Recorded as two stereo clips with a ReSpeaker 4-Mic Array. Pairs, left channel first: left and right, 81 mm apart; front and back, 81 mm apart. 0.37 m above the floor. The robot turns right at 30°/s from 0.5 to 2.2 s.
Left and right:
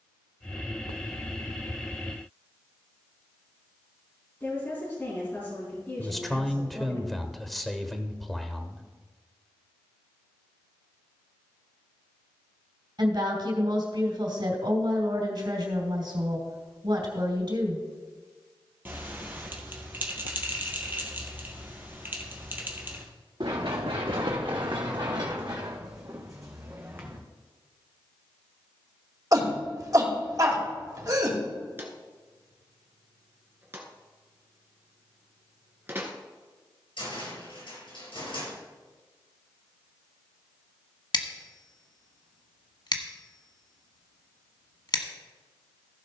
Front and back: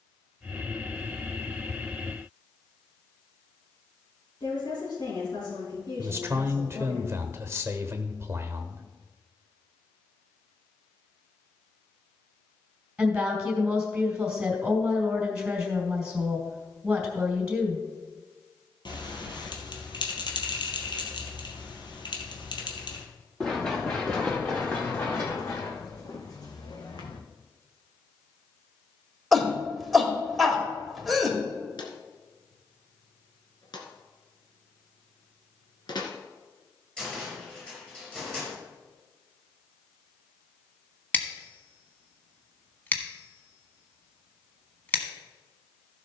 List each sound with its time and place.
4.4 s a woman speaking: 35° left, 4 m
6.0 s a man speaking: 175° left, 1.0 m
13.0 s a woman speaking: 100° right, 3 m
18.9 s a bell: 20° right, 2 m
23.4 s running footsteps: 80° right, 2.5 m; by 27.2 s 25° right, 1.7 m
29.3 s a shout: 90° right, 1.7 m
31.8 s a drawer: 25° right, 1.8 m
37.0 s a cupboard door: 80° left, 5 m
41.1 s scissors: 70° left, 1.2 m